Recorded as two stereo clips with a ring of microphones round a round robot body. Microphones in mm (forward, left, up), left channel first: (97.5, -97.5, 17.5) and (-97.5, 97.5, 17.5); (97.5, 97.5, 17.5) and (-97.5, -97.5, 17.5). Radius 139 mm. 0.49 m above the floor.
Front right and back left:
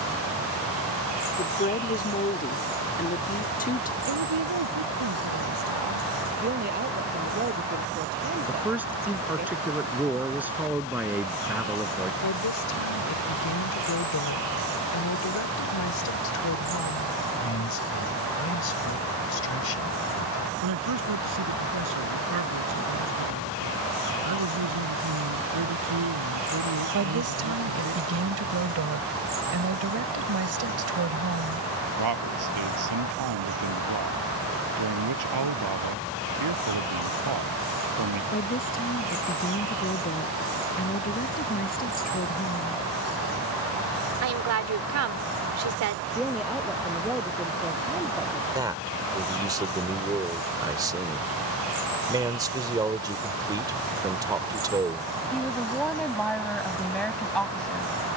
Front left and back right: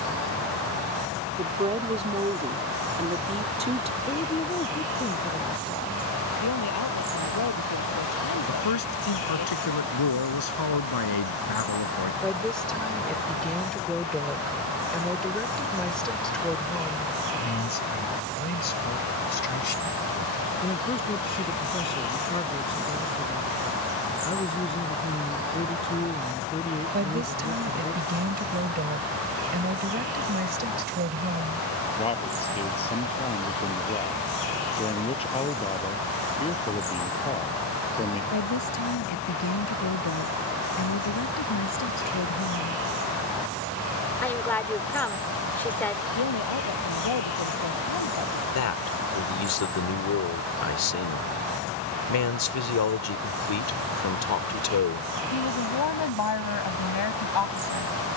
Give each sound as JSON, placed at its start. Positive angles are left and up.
{"t": 1.4, "sound": "a woman speaking", "azimuth_deg": -80}
{"t": 4.1, "sound": "a woman speaking", "azimuth_deg": 115}
{"t": 6.4, "sound": "a woman speaking", "azimuth_deg": 75}
{"t": 8.5, "sound": "a man speaking", "azimuth_deg": 50}
{"t": 12.2, "sound": "a woman speaking", "azimuth_deg": -40}
{"t": 17.4, "sound": "a man speaking", "azimuth_deg": -5}
{"t": 20.6, "sound": "a man speaking", "azimuth_deg": 115}
{"t": 26.9, "sound": "a woman speaking", "azimuth_deg": 170}
{"t": 32.0, "sound": "a man speaking", "azimuth_deg": 115}
{"t": 38.3, "sound": "a woman speaking", "azimuth_deg": 15}
{"t": 44.2, "sound": "a woman speaking", "azimuth_deg": 125}
{"t": 46.1, "sound": "a woman speaking", "azimuth_deg": 45}
{"t": 48.5, "sound": "a man speaking", "azimuth_deg": 60}
{"t": 55.3, "sound": "a woman speaking", "azimuth_deg": 40}